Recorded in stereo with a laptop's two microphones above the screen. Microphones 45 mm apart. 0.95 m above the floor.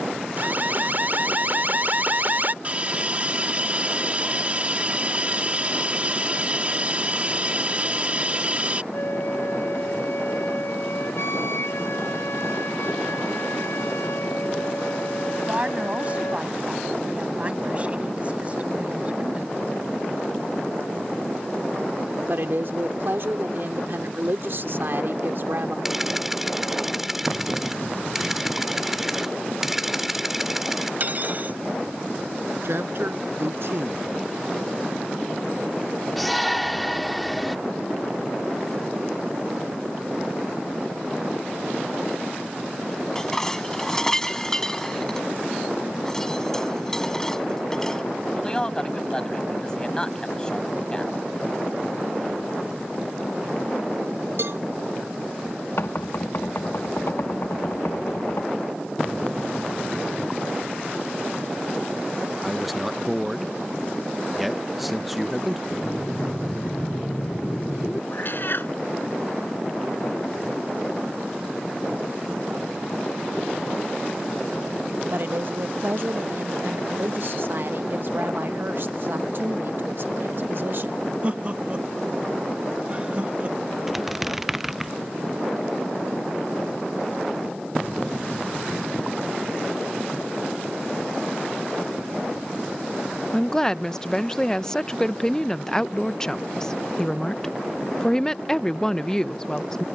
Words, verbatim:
Gardner also got frustrated at Langmuir shaking his fist at Lincoln's window. But it is with pleasure that the Independent Religious Society gives Rabbi Chapter eighteen. Well, they all got a good lettering because they had not kept a sharp lookout. Not bored yet, since you have been told. But it is with pleasure that the Independent Religious Society gives Rabbi Hirsch this opportunity to explain its position. "I'm glad Mister Benchley has such a good opinion of the outdoor chums," he remarked, "for he met every one of you as well as me.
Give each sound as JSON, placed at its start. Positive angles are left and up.
{"t": 0.4, "sound": "an alarm", "side_deg": -45}
{"t": 2.6, "sound": "a hiss", "side_deg": -35}
{"t": 8.9, "sound": "a flute", "side_deg": 80}
{"t": 15.4, "sound": "a woman speaking", "side_deg": -30}
{"t": 22.3, "sound": "a woman speaking", "side_deg": -60}
{"t": 25.9, "sound": "a camera shutter", "side_deg": -10}
{"t": 31.0, "sound": "cutlery clinking", "side_deg": -45}
{"t": 32.6, "sound": "a man speaking", "side_deg": -65}
{"t": 36.2, "sound": "a shout", "side_deg": 0}
{"t": 43.1, "sound": "dishes clattering", "side_deg": 15}
{"t": 48.4, "sound": "a man speaking", "side_deg": 20}
{"t": 54.4, "sound": "a cowbell", "side_deg": -70}
{"t": 55.8, "sound": "knocking", "side_deg": 75}
{"t": 62.4, "sound": "a man speaking", "side_deg": 0}
{"t": 65.7, "sound": "breathing", "side_deg": 40}
{"t": 68.1, "sound": "a cat meowing", "side_deg": 55}
{"t": 75.1, "sound": "a woman speaking", "side_deg": -55}
{"t": 81.2, "sound": "laughter", "side_deg": -35}
{"t": 83.9, "sound": "a squeak", "side_deg": -5}
{"t": 93.3, "sound": "a woman speaking", "side_deg": 15}